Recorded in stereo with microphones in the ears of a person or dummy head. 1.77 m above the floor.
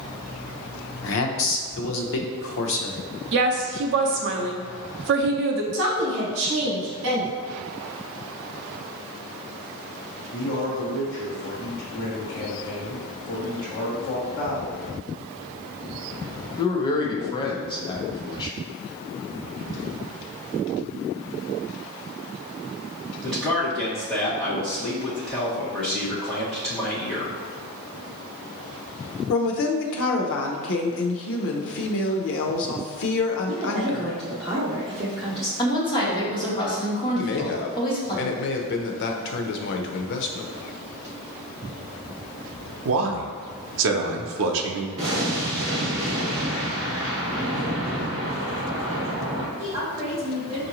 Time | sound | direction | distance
1.0 | a man speaking | 70° left (ahead or behind) | 0.7 m
3.3 | a woman speaking | 45° right (ahead or behind) | 0.5 m
5.7 | a woman speaking | 50° right (ahead or behind) | 1.0 m
10.3 | a man speaking | 40° left (ahead or behind) | 1.2 m
16.6 | a man speaking | 25° left (ahead or behind) | 0.6 m
23.2 | a man speaking | centre (ahead or behind) | 1.5 m
29.3 | a woman speaking | 70° left (ahead or behind) | 0.7 m
33.5 | a woman speaking | 20° right (ahead or behind) | 0.7 m
35.6 | a woman speaking | 25° left (ahead or behind) | 1.6 m
37.1 | a man speaking | 65° left (ahead or behind) | 0.6 m
42.9 | a man speaking | 70° right (ahead or behind) | 0.6 m
45.0 | an explosion | 15° right (ahead or behind) | 0.7 m
49.6 | a woman speaking | 30° right (ahead or behind) | 1.7 m